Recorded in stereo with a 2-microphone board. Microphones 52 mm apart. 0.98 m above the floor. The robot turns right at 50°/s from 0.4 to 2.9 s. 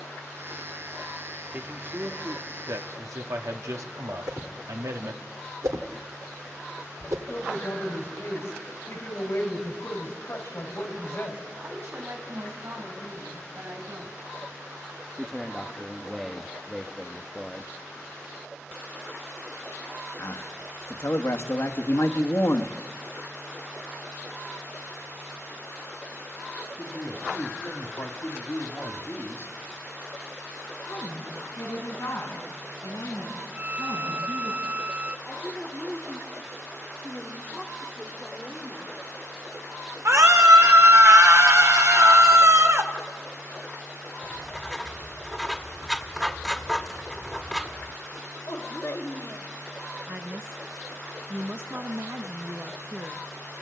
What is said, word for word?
It will feel that as if I had just come up. I met him at... I don't remember these kids keeping away with the food crushed like what it presents. I wish I liked more stronger reading, but I don't. Returned Doctor Way, Wayfield replied. The telegraph's still active. He might be warned. You must not imagine you are cured.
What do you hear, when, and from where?
1.5 s a man speaking: 150° right, 2 m; by 5.3 s 80° right, 2 m
4.3 s a whoosh: 75° right (ahead or behind), 2.0 m
7.3 s a woman speaking: 50° left (ahead or behind), 5.5 m
11.6 s a woman speaking: 50° right (ahead or behind), 8 m
15.2 s a man speaking: 5° left (ahead or behind), 1.7 m
20.2 s a man speaking: 55° left (ahead or behind), 1.6 m
26.8 s a man speaking: 55° left (ahead or behind), 2.5 m
30.8 s a woman speaking: 60° left (ahead or behind), 8.5 m
33.5 s a violin: 35° right (ahead or behind), 0.9 m
35.3 s a woman speaking: 10° left (ahead or behind), 2.5 m
40.0 s a scream: 60° right (ahead or behind), 3 m
44.2 s writing: 10° left (ahead or behind), 1.6 m
48.3 s a woman speaking: 50° left (ahead or behind), 1.9 m
50.1 s a woman speaking: 50° right (ahead or behind), 0.7 m